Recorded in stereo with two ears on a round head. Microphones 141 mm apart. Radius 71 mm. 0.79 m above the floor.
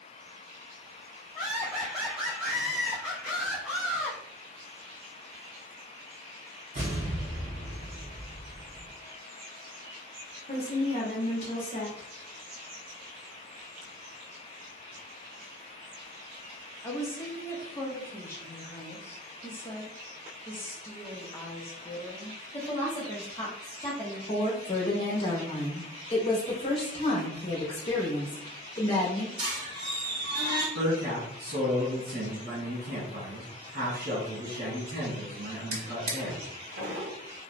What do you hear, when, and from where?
1.4 s laughter: 5° right (ahead or behind), 1.2 m
6.8 s an explosion: 55° right (ahead or behind), 1.5 m
10.5 s a woman speaking: 40° left (ahead or behind), 0.8 m
16.8 s a woman speaking: 15° left (ahead or behind), 0.6 m
22.5 s a woman speaking: 15° left (ahead or behind), 0.8 m
24.3 s a woman speaking: 30° left (ahead or behind), 0.7 m
29.4 s a squeak: 25° right (ahead or behind), 0.8 m
30.8 s a man speaking: 55° right (ahead or behind), 1.8 m
35.7 s a drawer: 50° right (ahead or behind), 1.3 m